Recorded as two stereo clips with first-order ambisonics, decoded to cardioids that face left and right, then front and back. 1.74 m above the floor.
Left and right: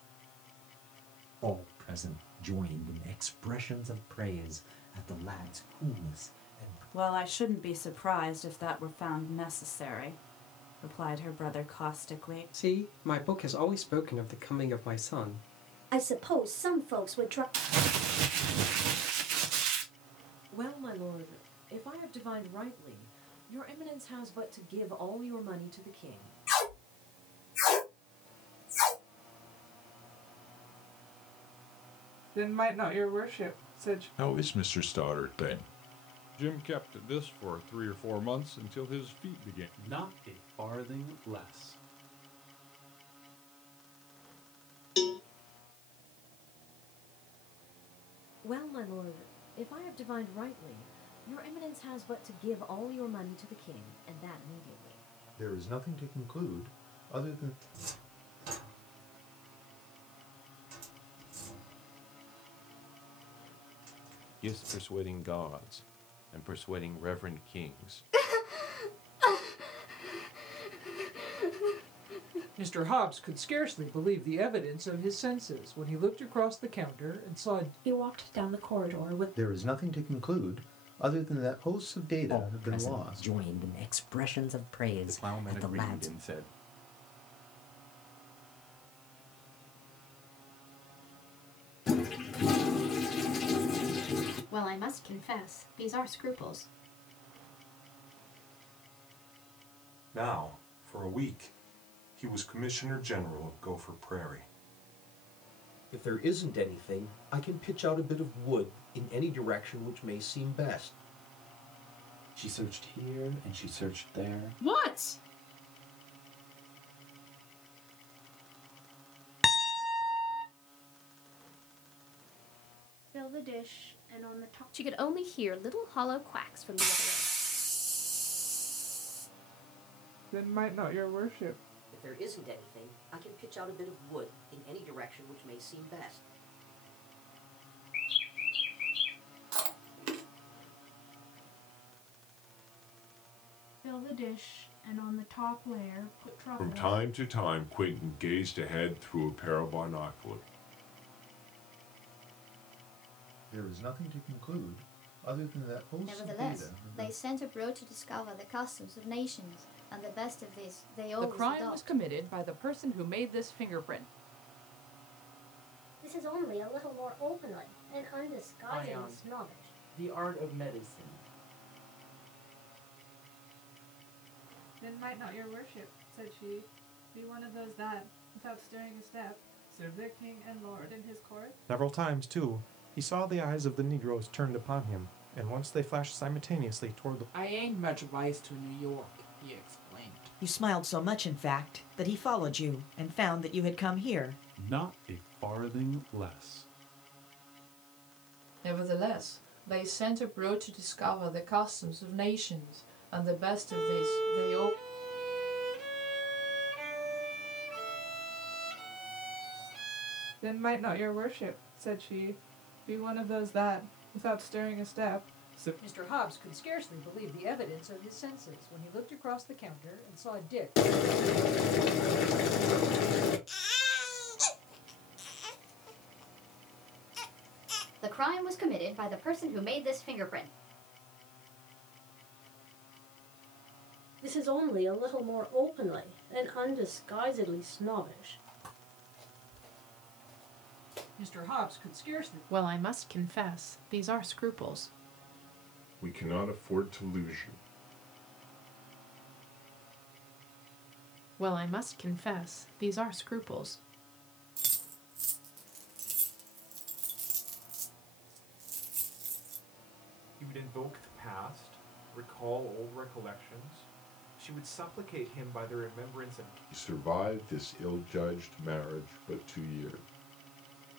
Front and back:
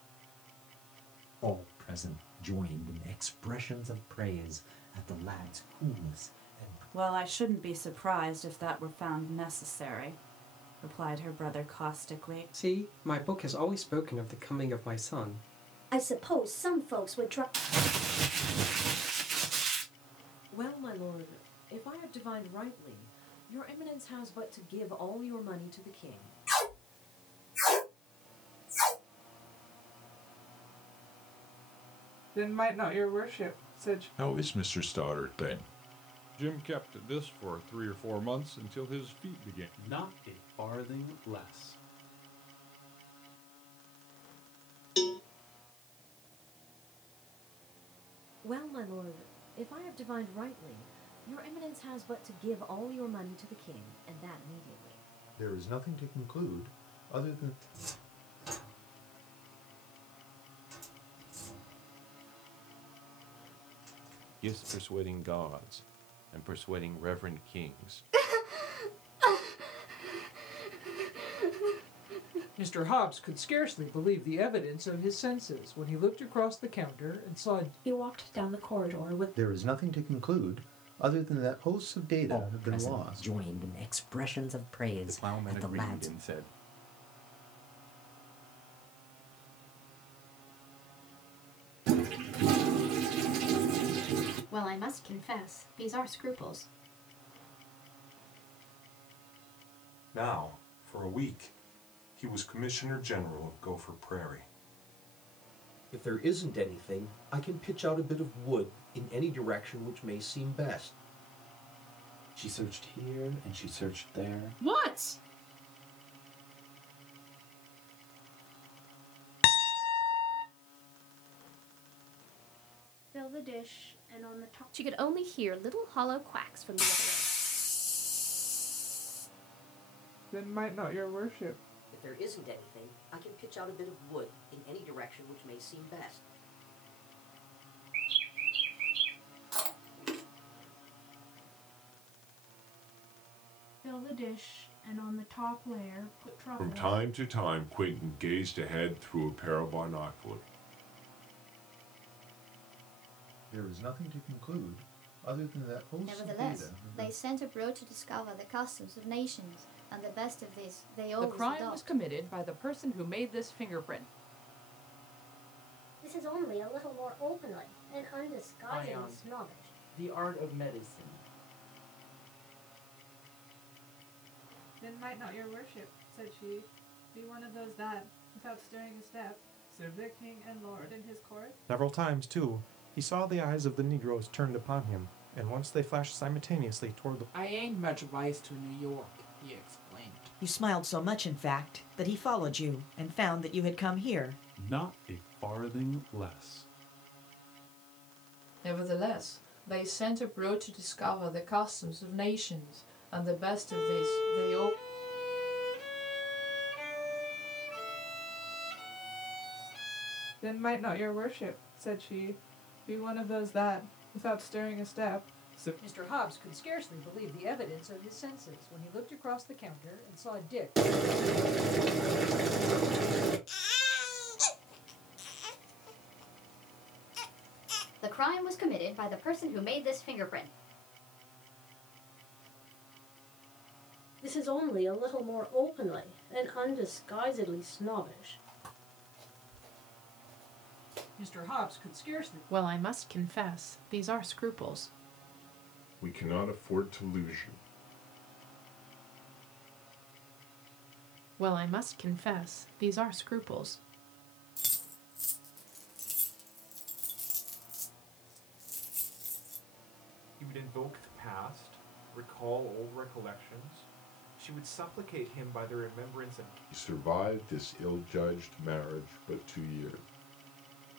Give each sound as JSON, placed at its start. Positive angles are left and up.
{"t": 1.4, "sound": "a man speaking", "azimuth_deg": -50, "distance_m": 1.5}
{"t": 6.9, "sound": "a woman speaking", "azimuth_deg": 130, "distance_m": 0.8}
{"t": 12.5, "sound": "a man speaking", "azimuth_deg": 75, "distance_m": 1.1}
{"t": 15.9, "sound": "a woman speaking", "azimuth_deg": -100, "distance_m": 1.4}
{"t": 17.5, "sound": "crumpling", "azimuth_deg": -115, "distance_m": 0.8}
{"t": 20.5, "sound": "a woman speaking", "azimuth_deg": -35, "distance_m": 1.5}
{"t": 26.5, "sound": "tape being pulled", "azimuth_deg": 60, "distance_m": 1.4}
{"t": 32.4, "sound": "a woman speaking", "azimuth_deg": -100, "distance_m": 2.5}
{"t": 34.2, "sound": "a man speaking", "azimuth_deg": 80, "distance_m": 0.7}
{"t": 36.4, "sound": "a man speaking", "azimuth_deg": 100, "distance_m": 0.5}
{"t": 39.8, "sound": "a man speaking", "azimuth_deg": -30, "distance_m": 1.5}
{"t": 45.0, "sound": "a cowbell", "azimuth_deg": 55, "distance_m": 0.9}
{"t": 48.4, "sound": "a woman speaking", "azimuth_deg": 115, "distance_m": 0.8}
{"t": 55.4, "sound": "a man speaking", "azimuth_deg": 5, "distance_m": 1.3}
{"t": 57.6, "sound": "a cupboard door", "azimuth_deg": -95, "distance_m": 2.0}
{"t": 64.4, "sound": "a man speaking", "azimuth_deg": 150, "distance_m": 0.6}
{"t": 68.1, "sound": "a gasp", "azimuth_deg": 145, "distance_m": 0.8}
{"t": 72.6, "sound": "a woman speaking", "azimuth_deg": -35, "distance_m": 1.0}
{"t": 77.8, "sound": "a woman speaking", "azimuth_deg": -80, "distance_m": 1.9}
{"t": 79.4, "sound": "a man speaking", "azimuth_deg": 175, "distance_m": 1.0}
{"t": 82.3, "sound": "a man speaking", "azimuth_deg": 75, "distance_m": 0.8}
{"t": 85.1, "sound": "a man speaking", "azimuth_deg": -160, "distance_m": 1.1}
{"t": 91.9, "sound": "a toilet flushing", "azimuth_deg": 155, "distance_m": 0.7}
{"t": 94.5, "sound": "a woman speaking", "azimuth_deg": 65, "distance_m": 1.5}
{"t": 100.1, "sound": "a man speaking", "azimuth_deg": -25, "distance_m": 2.0}
{"t": 105.9, "sound": "a man speaking", "azimuth_deg": 80, "distance_m": 1.5}
{"t": 112.4, "sound": "a man speaking", "azimuth_deg": -95, "distance_m": 2.5}
{"t": 114.6, "sound": "a woman speaking", "azimuth_deg": 115, "distance_m": 0.5}
{"t": 119.4, "sound": "a piano", "azimuth_deg": 10, "distance_m": 0.5}
{"t": 123.1, "sound": "a woman speaking", "azimuth_deg": -95, "distance_m": 1.8}
{"t": 124.7, "sound": "a woman speaking", "azimuth_deg": 145, "distance_m": 0.6}
{"t": 126.8, "sound": "a hiss", "azimuth_deg": -35, "distance_m": 1.9}
{"t": 130.3, "sound": "a woman speaking", "azimuth_deg": -90, "distance_m": 0.6}
{"t": 131.9, "sound": "a man speaking", "azimuth_deg": -25, "distance_m": 1.9}
{"t": 137.9, "sound": "a bird", "azimuth_deg": 145, "distance_m": 0.8}
{"t": 139.5, "sound": "chewing", "azimuth_deg": -105, "distance_m": 1.3}
{"t": 143.8, "sound": "a woman speaking", "azimuth_deg": 80, "distance_m": 1.8}
{"t": 146.6, "sound": "a man speaking", "azimuth_deg": 130, "distance_m": 1.0}
{"t": 153.5, "sound": "a man speaking", "azimuth_deg": -120, "distance_m": 1.7}
{"t": 156.1, "sound": "a woman speaking", "azimuth_deg": 165, "distance_m": 1.0}
{"t": 161.2, "sound": "a woman speaking", "azimuth_deg": -90, "distance_m": 0.6}
{"t": 166.0, "sound": "a woman speaking", "azimuth_deg": -95, "distance_m": 2.5}
{"t": 168.7, "sound": "a man speaking", "azimuth_deg": -25, "distance_m": 2.0}
{"t": 174.8, "sound": "a woman speaking", "azimuth_deg": -95, "distance_m": 2.5}
{"t": 181.7, "sound": "a man speaking", "azimuth_deg": -140, "distance_m": 0.6}
{"t": 187.3, "sound": "a woman speaking", "azimuth_deg": -120, "distance_m": 1.6}
{"t": 190.4, "sound": "a man speaking", "azimuth_deg": 50, "distance_m": 0.6}
{"t": 194.6, "sound": "a man speaking", "azimuth_deg": -85, "distance_m": 0.6}
{"t": 198.6, "sound": "a woman speaking", "azimuth_deg": -80, "distance_m": 2.0}
{"t": 203.7, "sound": "a violin", "azimuth_deg": -75, "distance_m": 1.0}
{"t": 210.4, "sound": "a woman speaking", "azimuth_deg": -70, "distance_m": 1.3}
{"t": 215.8, "sound": "a woman speaking", "azimuth_deg": 60, "distance_m": 1.4}
{"t": 220.8, "sound": "boiling", "azimuth_deg": 105, "distance_m": 1.1}
{"t": 223.5, "sound": "a baby crying", "azimuth_deg": 30, "distance_m": 0.7}
{"t": 228.0, "sound": "a woman speaking", "azimuth_deg": -20, "distance_m": 1.7}
{"t": 234.2, "sound": "a woman speaking", "azimuth_deg": -70, "distance_m": 1.8}
{"t": 238.5, "sound": "footsteps", "azimuth_deg": -110, "distance_m": 2.0}
{"t": 241.2, "sound": "a woman speaking", "azimuth_deg": -95, "distance_m": 2.5}
{"t": 242.5, "sound": "a woman speaking", "azimuth_deg": -125, "distance_m": 0.7}
{"t": 246.0, "sound": "a man speaking", "azimuth_deg": -10, "distance_m": 1.5}
{"t": 251.4, "sound": "a woman speaking", "azimuth_deg": -175, "distance_m": 0.7}
{"t": 254.6, "sound": "keys jangling", "azimuth_deg": -80, "distance_m": 0.9}
{"t": 260.4, "sound": "a man speaking", "azimuth_deg": -155, "distance_m": 1.5}
{"t": 266.7, "sound": "a man speaking", "azimuth_deg": 20, "distance_m": 1.2}